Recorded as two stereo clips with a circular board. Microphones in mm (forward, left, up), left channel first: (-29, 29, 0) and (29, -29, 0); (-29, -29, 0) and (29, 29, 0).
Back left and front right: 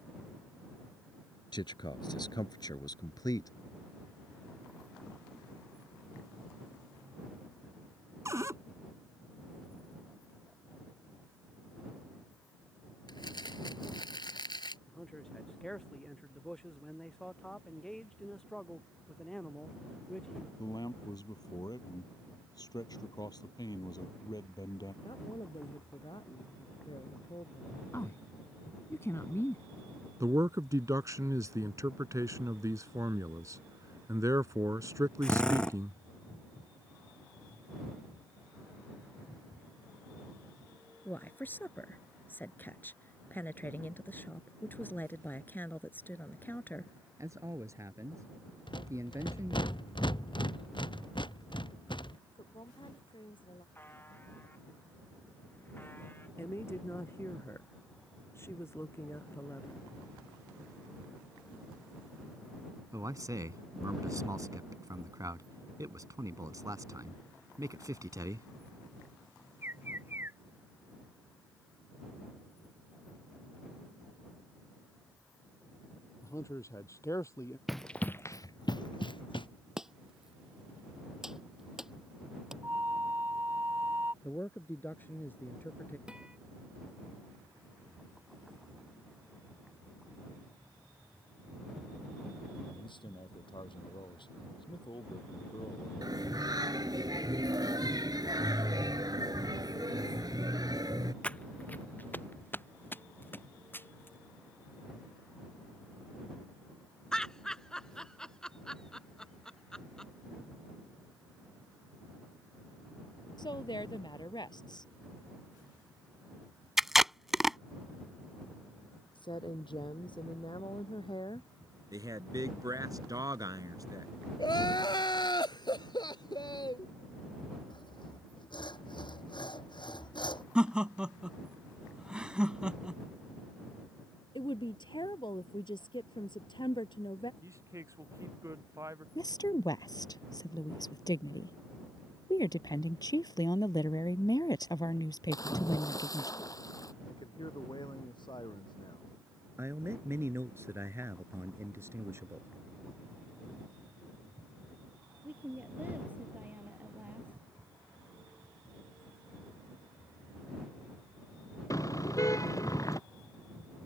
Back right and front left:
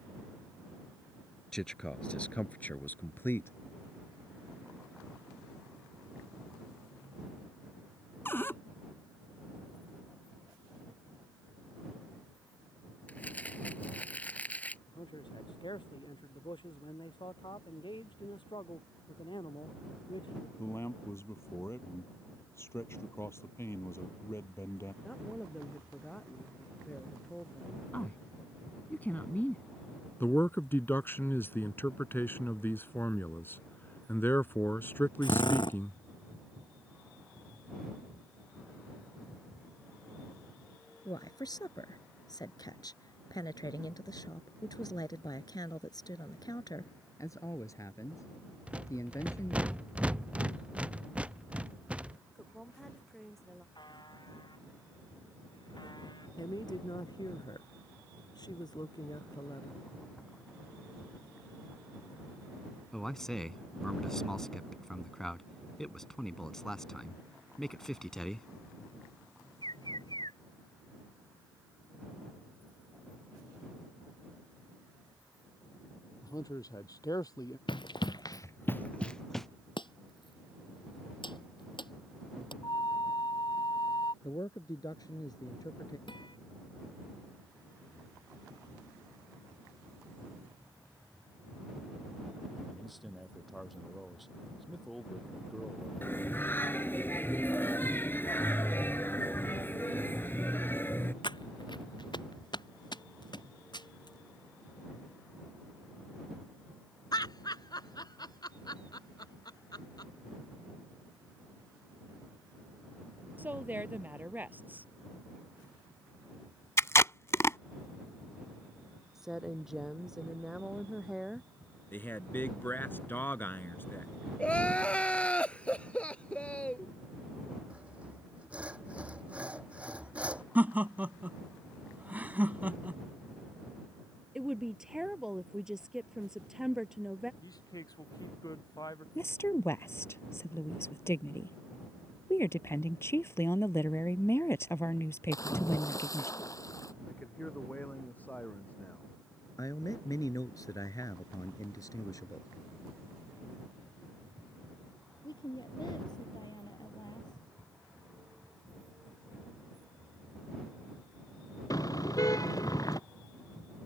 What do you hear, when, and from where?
1.5 s a man speaking: 140° left; by 3.5 s 170° left
8.2 s a cupboard door: 80° right
13.1 s crumpling: 155° left
14.9 s a man speaking: 145° right
20.6 s a man speaking: 170° left
25.0 s a woman speaking: 150° left
27.9 s a woman speaking: 170° left
30.2 s a man speaking: 80° right
35.2 s a drill: 145° right
41.0 s a woman speaking: 160° right
47.2 s a man speaking: 95° right
48.7 s a rattle: 120° left
52.4 s a woman speaking: 140° left
53.8 s a buzzer: 160° right
56.4 s a woman speaking: 165° right
62.9 s a man speaking: 55° right
69.6 s a bird: 110° right
76.2 s a man speaking: 175° right
77.7 s running footsteps: 135° right; by 79.5 s 135° left
79.8 s chopping: 130° right
82.6 s a flute: 110° right
84.2 s a man speaking: 165° right
86.1 s a guitar: 125° right
92.7 s a man speaking: 135° left
96.0 s singing: 75° right
101.2 s footsteps: 150° right; by 104.2 s 160° right
107.1 s laughter: 145° right
113.4 s a woman speaking: 110° left
116.8 s tape being pulled: 130° right
119.2 s a woman speaking: 130° left
121.9 s a man speaking: 75° right
124.4 s crying: 150° left
127.7 s sawing: 120° left
130.6 s laughter: 15° left
134.3 s a woman speaking: 125° left
137.4 s a man speaking: 95° right
139.2 s a woman speaking: 170° left
145.3 s a splash: straight behind
147.0 s a man speaking: 155° left
149.6 s a man speaking: 100° right
155.2 s a woman speaking: 110° right
161.7 s a car horn: straight behind